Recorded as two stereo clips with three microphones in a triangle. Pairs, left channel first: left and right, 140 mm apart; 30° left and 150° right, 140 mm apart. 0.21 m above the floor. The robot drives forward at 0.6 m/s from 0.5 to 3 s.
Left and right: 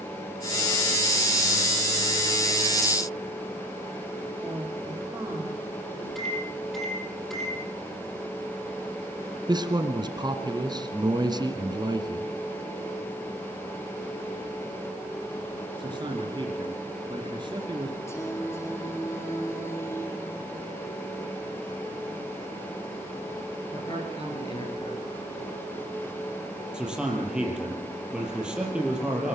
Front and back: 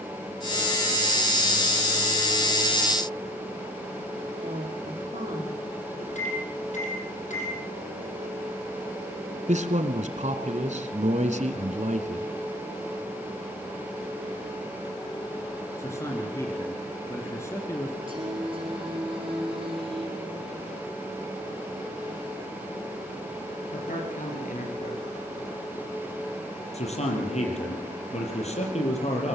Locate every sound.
4.4 s a woman speaking: 160° right, 5.5 m
6.2 s a microwave: straight ahead, 5 m
9.5 s a man speaking: 145° right, 2 m
15.8 s a man speaking: 40° right, 2.5 m
18.1 s singing: 160° left, 4 m
23.7 s a man speaking: 35° left, 5 m
26.7 s a man speaking: 5° right, 5 m